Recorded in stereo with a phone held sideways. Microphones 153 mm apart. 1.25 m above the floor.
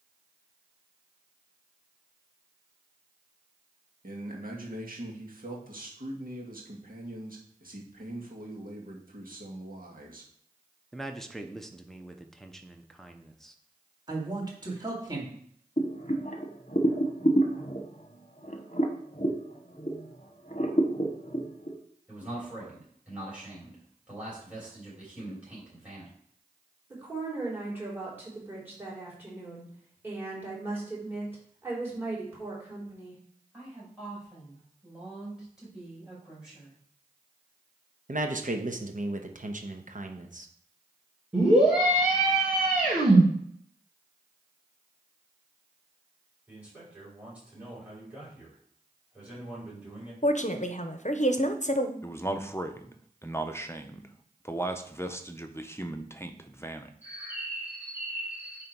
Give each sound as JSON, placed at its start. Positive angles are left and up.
{"t": 4.0, "sound": "a man speaking", "side_deg": -70, "distance_m": 1.8}
{"t": 10.9, "sound": "a man speaking", "side_deg": 0, "distance_m": 0.7}
{"t": 14.1, "sound": "a man speaking", "side_deg": -30, "distance_m": 2.0}
{"t": 15.8, "sound": "boiling", "side_deg": 50, "distance_m": 0.9}
{"t": 22.1, "sound": "a man speaking", "side_deg": -10, "distance_m": 3.5}
{"t": 26.9, "sound": "a woman speaking", "side_deg": -15, "distance_m": 4.0}
{"t": 33.5, "sound": "a woman speaking", "side_deg": -5, "distance_m": 4.5}
{"t": 38.1, "sound": "a man speaking", "side_deg": -60, "distance_m": 0.9}
{"t": 41.3, "sound": "a scream", "side_deg": -5, "distance_m": 2.0}
{"t": 46.5, "sound": "a man speaking", "side_deg": -10, "distance_m": 4.5}
{"t": 50.2, "sound": "a woman speaking", "side_deg": 50, "distance_m": 0.7}
{"t": 52.0, "sound": "a man speaking", "side_deg": 15, "distance_m": 0.7}
{"t": 57.0, "sound": "a bird", "side_deg": -15, "distance_m": 5.0}